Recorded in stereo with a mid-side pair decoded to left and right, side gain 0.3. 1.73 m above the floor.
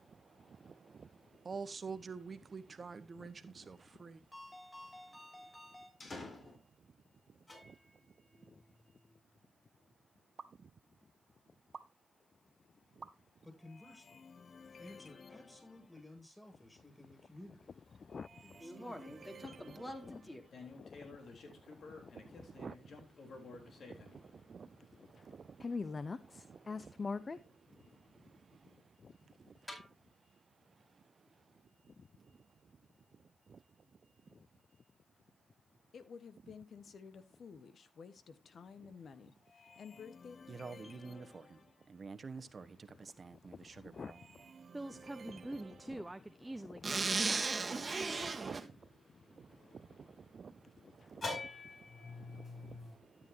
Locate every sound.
1.4 s a man speaking: 45° right, 1.4 m
4.3 s a ringtone: 20° left, 8 m
6.0 s a door slam: 55° left, 3.5 m
7.5 s a bell: 30° left, 9 m
10.4 s a pop: 50° right, 1.2 m
13.4 s a man speaking: 15° left, 8.5 m
18.6 s a man speaking: 25° left, 3 m
20.5 s a man speaking: 70° left, 3.5 m
25.6 s a woman speaking: 45° left, 0.7 m
29.7 s a snare drum: 25° left, 9 m
35.9 s a woman speaking: 70° left, 1.2 m
40.5 s a man speaking: 45° right, 1.2 m
44.7 s a woman speaking: 15° right, 0.7 m
46.8 s a zipper: 35° right, 1.6 m
51.2 s a bell: 55° left, 5 m